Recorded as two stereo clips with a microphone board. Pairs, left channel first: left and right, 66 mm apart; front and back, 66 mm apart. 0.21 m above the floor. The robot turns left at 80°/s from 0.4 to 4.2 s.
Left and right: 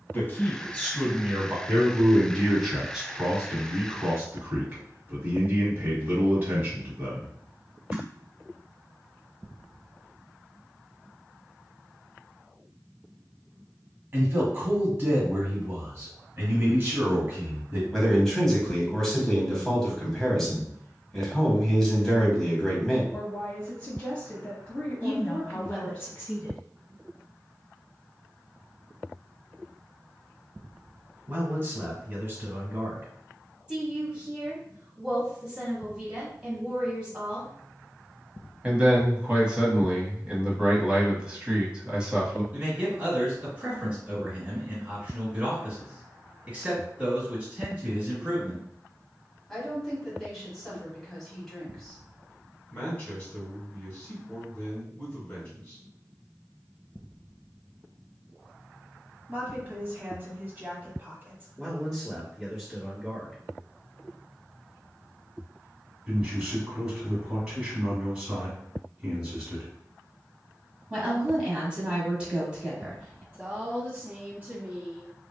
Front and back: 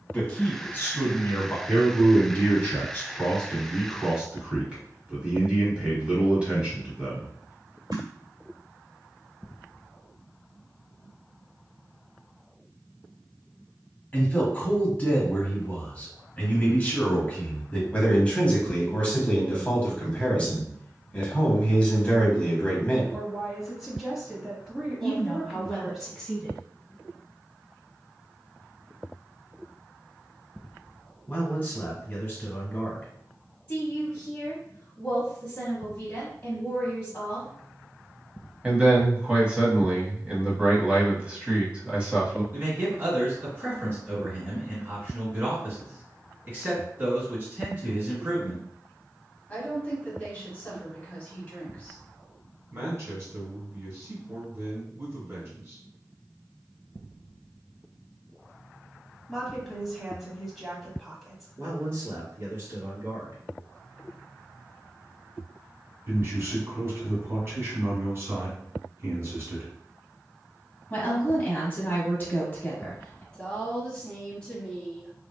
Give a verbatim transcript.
The keep stood nearby. Caribou and deer tracks crossed and recrossed the creek, but the Indian paid little attention to them. And felt cold dead where he was. And you may be sure, O king, that whether intrinsically or simply in default of comparison, at home he is invariably a great man. Or why is it suggested that three or you know how well it succeeded. While one slept, the other stood on guard. Do you hear, Wolf the son of Ovida, and warriors all? And then, quite suddenly, in the bright light of the street, I saw... We may give others a preference over him in optional good offices, except those which tend to his improvement. I don't think that they should suffer because he drinks. Manchester would be a seaport then with a vengeance. Matvey put his hands in his jacket pockets. While one slept, the other stood on guard. Didn't you sit close to the partition on your side? He insisted. My uncle and aunt and I were to go together. It's all the same to me.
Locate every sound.
0.1 s a man speaking: 55° left, 1.2 m; by 1.6 s 35° right, 1.2 m
1.7 s a man speaking: 85° left, 1.3 m; by 7.3 s 120° right, 1.3 m
7.9 s footsteps: 160° right, 1.7 m
14.1 s a man speaking: 55° right, 1.6 m
17.9 s a man speaking: 25° left, 1.0 m
23.1 s a woman speaking: 105° left, 1.0 m
25.0 s a woman speaking: 75° left, 1.1 m
31.3 s a man speaking: 60° right, 1.9 m
33.7 s a woman speaking: 20° right, 1.1 m
38.6 s a man speaking: 140° right, 1.0 m
42.5 s a man speaking: 145° right, 1.9 m
49.5 s a woman speaking: 15° left, 1.5 m
52.7 s a man speaking: 160° left, 1.6 m
59.3 s a woman speaking: 95° right, 1.2 m
61.6 s a man speaking: 170° right, 1.3 m
66.1 s a man speaking: 165° right, 1.7 m
70.9 s a woman speaking: 30° right, 1.4 m
73.3 s a woman speaking: 65° right, 1.1 m